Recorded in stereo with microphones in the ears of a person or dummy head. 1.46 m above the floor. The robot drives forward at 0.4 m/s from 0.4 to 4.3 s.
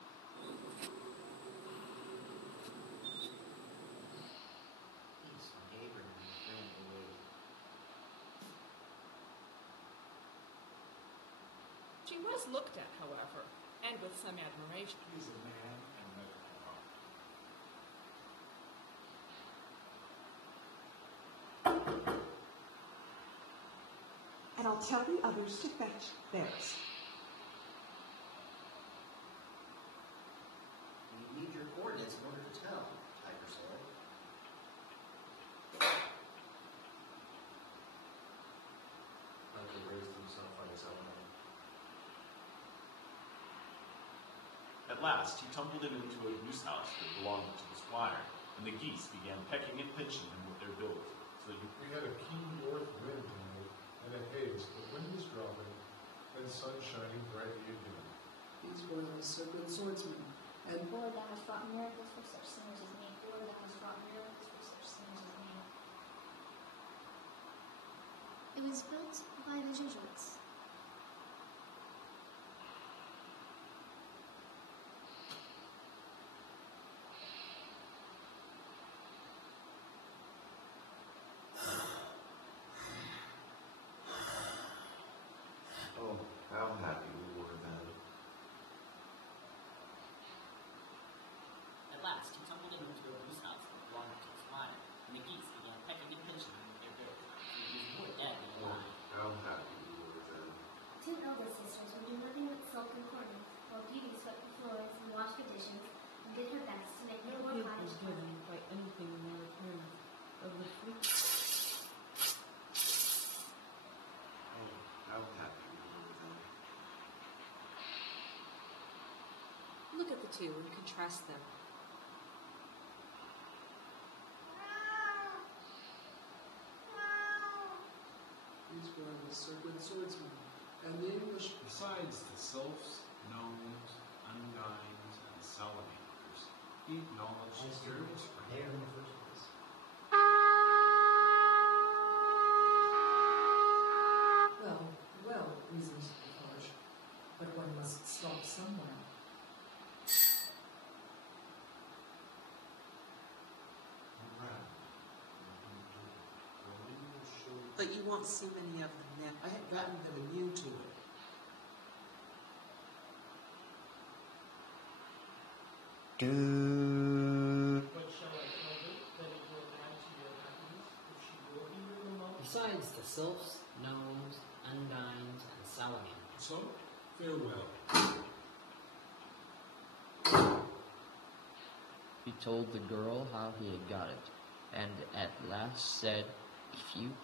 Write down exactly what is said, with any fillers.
She was looked at, however, and with some admiration. He's a man and medical art. And I'll tell the others to fetch theirs. You need your coordinates in order to tell, Tiger said. Tiger raised himself on his elbow. At last, he tumbled him into a goose house that belonged to the squire, and the geese began pecking and pinching him with their bills. So that he... We had a keen north wind tonight, and a haze, but wind was dropping, and sun shining brightly again. These boys are good swordsmen, and the Lord that has wrought miracles for such sinners as me, the Lord that has wrought miracles for such sinners as me. It was built by the Jesuits. How happy we were then. At last, he tumbled him into a goose house that belonged to his squire, and the geese began pecking and pinching him with their bills. He was more dead than alive. How happy we were then. Two eldest sisters would do nothing but sulk and corner, while Beauty swept the floors and washed the dishes, and did her best to make no more pie. Was given by anything in their return of the fruit. Oh, how happy. Look at the two and contrast them. These boys are good swordsmen, and the English, besides the sylphs, gnomes, undines, and salamanders, he acknowledged spirits for hair in the first place. Well, well, reasons Defarge, but one must stop somewhere. But you won't see many of them now. I have gotten them immune to it. What shall I tell her? That it will add to your happiness if she will be with them all? Besides the sylphs, gnomes, undines, and salamanders. So, farewell. He told the girl how he had got it, and at last said, if you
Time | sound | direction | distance
5.2 | a man speaking | 70° right (ahead or behind) | 1.7 m
8.4 | a snare drum | 25° right (ahead or behind) | 1.1 m
12.1 | a woman speaking | 30° right (ahead or behind) | 0.7 m
15.0 | a man speaking | 25° right (ahead or behind) | 3.5 m
21.6 | knocking | 35° right (ahead or behind) | 1.8 m
24.6 | a woman speaking | 30° right (ahead or behind) | 0.6 m
31.1 | a man speaking | 55° right (ahead or behind) | 3 m
35.7 | a clap | 10° left (ahead or behind) | 2.5 m
39.5 | a man speaking | 25° right (ahead or behind) | 4 m
44.9 | a man speaking | centre (ahead or behind) | 2.5 m
51.8 | a man speaking | 5° right (ahead or behind) | 2.5 m
58.6 | a woman speaking | 45° right (ahead or behind) | 2 m
60.9 | a woman speaking | 30° left (ahead or behind) | 2.5 m
63.2 | a woman speaking | 65° right (ahead or behind) | 5 m
68.6 | a woman speaking | 75° right (ahead or behind) | 1.0 m
75.3 | a microwave | 25° left (ahead or behind) | 1.2 m
81.5 | a gasp | 75° right (ahead or behind) | 3.5 m
86.0 | a man speaking | 15° right (ahead or behind) | 1.4 m
91.9 | a man speaking | 30° right (ahead or behind) | 1.6 m
98.5 | a man speaking | 70° right (ahead or behind) | 5.5 m
101.0 | a woman speaking | 75° right (ahead or behind) | 1.7 m
107.2 | a woman speaking | 40° right (ahead or behind) | 1.0 m
111.0 | tearing paper | 40° right (ahead or behind) | 0.6 m
114.5 | a man speaking | 55° right (ahead or behind) | 1.4 m
119.9 | a woman speaking | 50° right (ahead or behind) | 0.6 m
124.4 | a cat meowing | 10° right (ahead or behind) | 2.0 m
128.7 | a woman speaking | 60° right (ahead or behind) | 3.5 m
131.6 | a man speaking | 15° left (ahead or behind) | 2 m
137.6 | a man speaking | 40° right (ahead or behind) | 4.5 m
140.1 | a trumpet | 65° right (ahead or behind) | 0.6 m
144.6 | a woman speaking | 45° right (ahead or behind) | 4 m
150.1 | a doorbell | 75° right (ahead or behind) | 3 m
154.2 | a man speaking | 30° right (ahead or behind) | 3.5 m
157.8 | a woman speaking | 70° right (ahead or behind) | 1.0 m
159.4 | a woman speaking | 75° right (ahead or behind) | 1.4 m
166.2 | singing | 15° left (ahead or behind) | 0.6 m
167.9 | a woman speaking | 10° right (ahead or behind) | 1.9 m
172.4 | a man speaking | 40° right (ahead or behind) | 0.6 m
176.3 | a man speaking | 70° right (ahead or behind) | 1.9 m
177.9 | a door slam | 10° left (ahead or behind) | 2.5 m
182.3 | a man speaking | 5° right (ahead or behind) | 0.6 m